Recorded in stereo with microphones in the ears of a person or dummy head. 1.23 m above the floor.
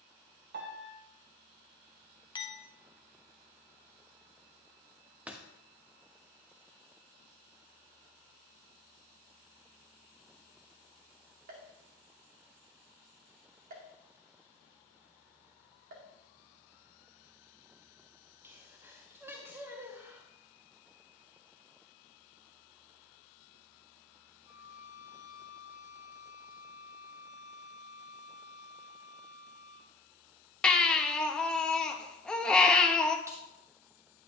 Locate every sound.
0.5 s a piano: 60° right (ahead or behind), 1.8 m
2.4 s a clink: 25° left (ahead or behind), 0.7 m
5.3 s a door slam: 5° right (ahead or behind), 1.1 m
11.5 s a pop: 50° right (ahead or behind), 1.8 m
18.4 s a sneeze: 10° right (ahead or behind), 2 m
24.4 s a violin: 15° right (ahead or behind), 1.3 m
30.6 s a baby crying: 5° left (ahead or behind), 1.1 m
33.3 s a crack: 15° right (ahead or behind), 1.4 m